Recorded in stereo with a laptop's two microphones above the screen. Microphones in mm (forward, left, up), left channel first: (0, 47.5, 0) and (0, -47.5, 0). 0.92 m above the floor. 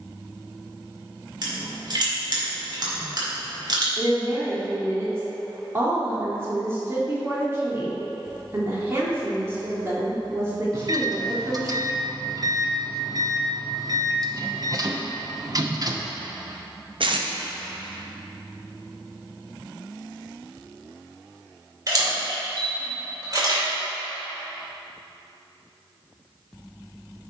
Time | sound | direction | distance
1.4 | crushing | 55° right (ahead or behind) | 1.9 m
4.0 | a woman speaking | 30° right (ahead or behind) | 1.8 m
10.7 | a microwave | 45° right (ahead or behind) | 0.8 m
17.0 | tape being pulled | 65° right (ahead or behind) | 0.8 m
21.9 | a camera shutter | 45° right (ahead or behind) | 2.5 m